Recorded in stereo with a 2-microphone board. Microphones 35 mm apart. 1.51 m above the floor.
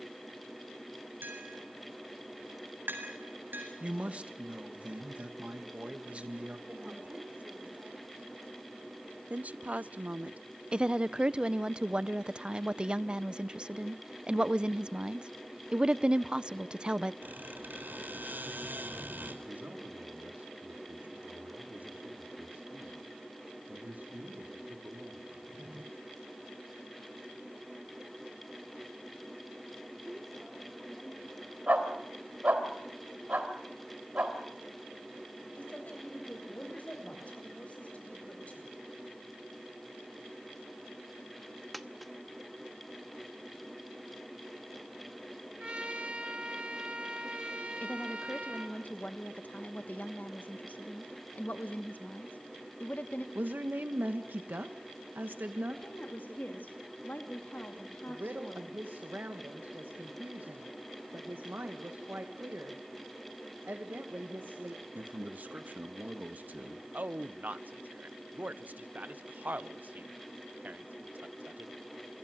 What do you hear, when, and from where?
1.2 s tapping: 75° right (ahead or behind), 8.5 m
3.8 s a man speaking: 40° right (ahead or behind), 2 m
6.7 s a woman speaking: 40° right (ahead or behind), 6 m
9.3 s a woman speaking: 45° right (ahead or behind), 0.5 m
10.7 s a woman speaking: 30° right (ahead or behind), 0.7 m
17.2 s a squeak: 70° right (ahead or behind), 3.5 m
19.4 s a man speaking: 60° right (ahead or behind), 4 m
25.3 s a drawer: 35° right (ahead or behind), 2.5 m
29.9 s a woman speaking: centre (ahead or behind), 3 m
31.7 s a dog barking: 50° right (ahead or behind), 3.5 m
35.5 s a woman speaking: 45° left (ahead or behind), 8.5 m
41.7 s a dropped coin: 5° left (ahead or behind), 0.9 m
45.6 s a trumpet: 40° right (ahead or behind), 3 m
47.8 s a woman speaking: 55° left (ahead or behind), 1.3 m
53.4 s a woman speaking: 70° right (ahead or behind), 1.3 m
55.7 s a woman speaking: 70° left (ahead or behind), 3 m
58.1 s a woman speaking: 75° right (ahead or behind), 1.9 m
65.0 s a man speaking: 55° right (ahead or behind), 1.5 m
66.9 s a man speaking: 55° right (ahead or behind), 1.2 m